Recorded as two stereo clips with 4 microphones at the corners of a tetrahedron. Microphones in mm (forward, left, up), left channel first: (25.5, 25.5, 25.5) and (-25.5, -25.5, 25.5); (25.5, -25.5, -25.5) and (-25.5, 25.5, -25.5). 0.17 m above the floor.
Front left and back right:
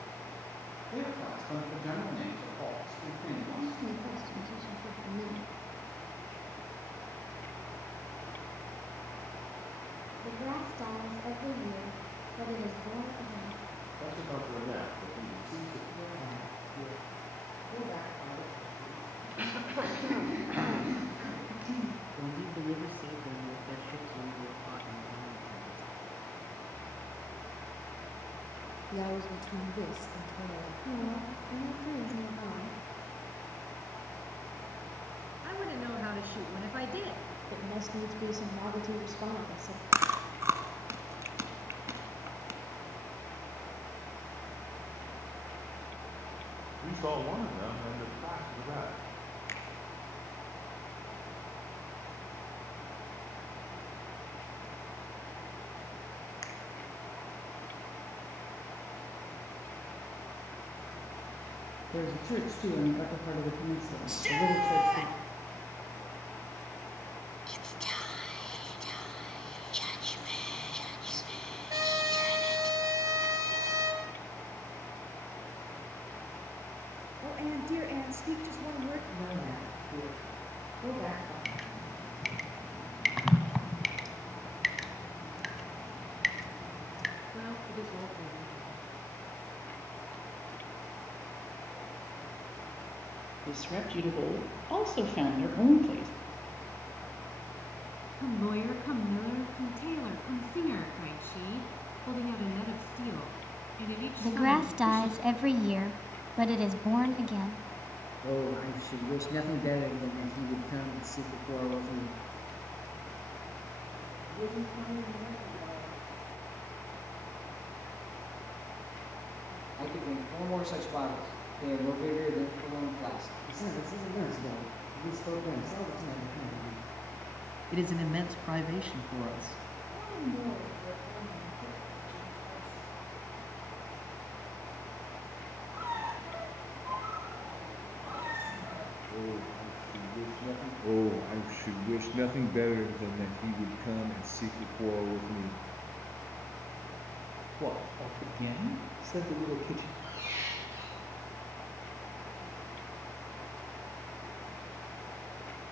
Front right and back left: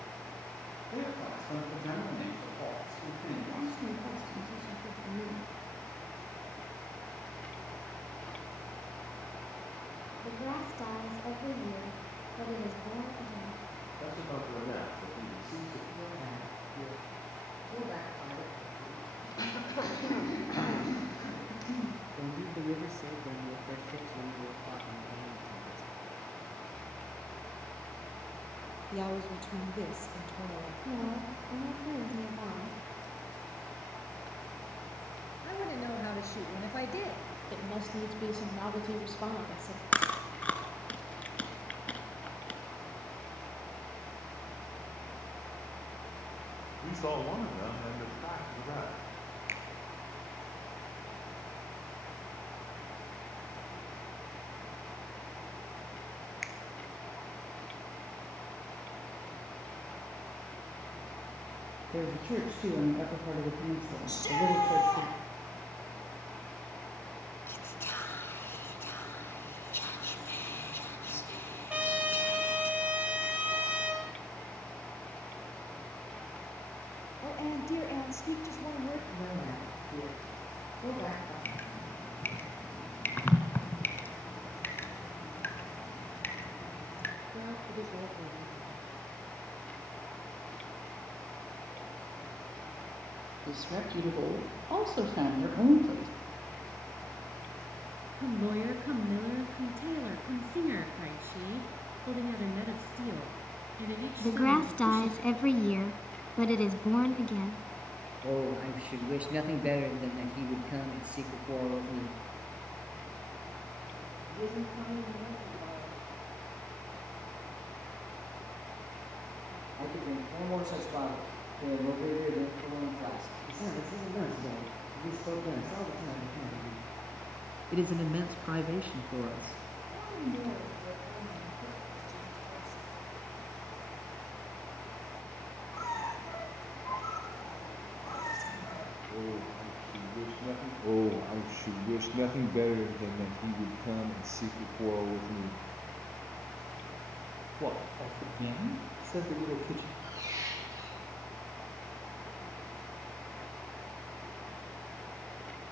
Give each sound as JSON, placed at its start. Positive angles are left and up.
{"t": 0.9, "sound": "a man speaking", "azimuth_deg": -35, "distance_m": 7.5}
{"t": 3.3, "sound": "a woman speaking", "azimuth_deg": -150, "distance_m": 6.5}
{"t": 10.2, "sound": "a woman speaking", "azimuth_deg": -85, "distance_m": 6.5}
{"t": 14.0, "sound": "a man speaking", "azimuth_deg": -70, "distance_m": 6.0}
{"t": 15.9, "sound": "a man speaking", "azimuth_deg": 50, "distance_m": 6.0}
{"t": 19.2, "sound": "throat clearing", "azimuth_deg": -70, "distance_m": 5.5}
{"t": 22.2, "sound": "a man speaking", "azimuth_deg": 170, "distance_m": 3.0}
{"t": 28.9, "sound": "a woman speaking", "azimuth_deg": 35, "distance_m": 3.5}
{"t": 30.9, "sound": "a woman speaking", "azimuth_deg": 70, "distance_m": 3.5}
{"t": 35.4, "sound": "a woman speaking", "azimuth_deg": -80, "distance_m": 3.0}
{"t": 37.5, "sound": "a woman speaking", "azimuth_deg": -125, "distance_m": 4.0}
{"t": 39.9, "sound": "chewing", "azimuth_deg": -110, "distance_m": 1.4}
{"t": 46.8, "sound": "a man speaking", "azimuth_deg": -80, "distance_m": 6.5}
{"t": 49.5, "sound": "a finger snap", "azimuth_deg": 90, "distance_m": 2.5}
{"t": 56.4, "sound": "a finger snap", "azimuth_deg": 45, "distance_m": 1.9}
{"t": 61.9, "sound": "a woman speaking", "azimuth_deg": 65, "distance_m": 3.0}
{"t": 64.1, "sound": "a shout", "azimuth_deg": -55, "distance_m": 4.5}
{"t": 67.5, "sound": "whispering", "azimuth_deg": -30, "distance_m": 1.2}
{"t": 71.7, "sound": "a trumpet", "azimuth_deg": -155, "distance_m": 2.5}
{"t": 77.2, "sound": "a woman speaking", "azimuth_deg": -90, "distance_m": 3.5}
{"t": 79.1, "sound": "a man speaking", "azimuth_deg": -60, "distance_m": 5.0}
{"t": 81.5, "sound": "dripping", "azimuth_deg": -40, "distance_m": 1.6}
{"t": 87.3, "sound": "a woman speaking", "azimuth_deg": 145, "distance_m": 2.5}
{"t": 93.5, "sound": "a woman speaking", "azimuth_deg": 125, "distance_m": 5.0}
{"t": 98.2, "sound": "a woman speaking", "azimuth_deg": 90, "distance_m": 2.5}
{"t": 104.2, "sound": "a woman speaking", "azimuth_deg": -80, "distance_m": 1.0}
{"t": 108.2, "sound": "a man speaking", "azimuth_deg": 65, "distance_m": 3.0}
{"t": 114.3, "sound": "a woman speaking", "azimuth_deg": 180, "distance_m": 7.0}
{"t": 119.8, "sound": "a man speaking", "azimuth_deg": 140, "distance_m": 9.0}
{"t": 123.5, "sound": "a man speaking", "azimuth_deg": 30, "distance_m": 4.5}
{"t": 127.7, "sound": "a man speaking", "azimuth_deg": 175, "distance_m": 1.3}
{"t": 129.9, "sound": "a woman speaking", "azimuth_deg": 165, "distance_m": 8.0}
{"t": 135.7, "sound": "a squeak", "azimuth_deg": -75, "distance_m": 3.0}
{"t": 139.1, "sound": "a man speaking", "azimuth_deg": 60, "distance_m": 3.5}
{"t": 140.8, "sound": "a man speaking", "azimuth_deg": 175, "distance_m": 3.0}
{"t": 147.6, "sound": "a man speaking", "azimuth_deg": -175, "distance_m": 4.5}
{"t": 150.0, "sound": "a squeak", "azimuth_deg": 175, "distance_m": 8.0}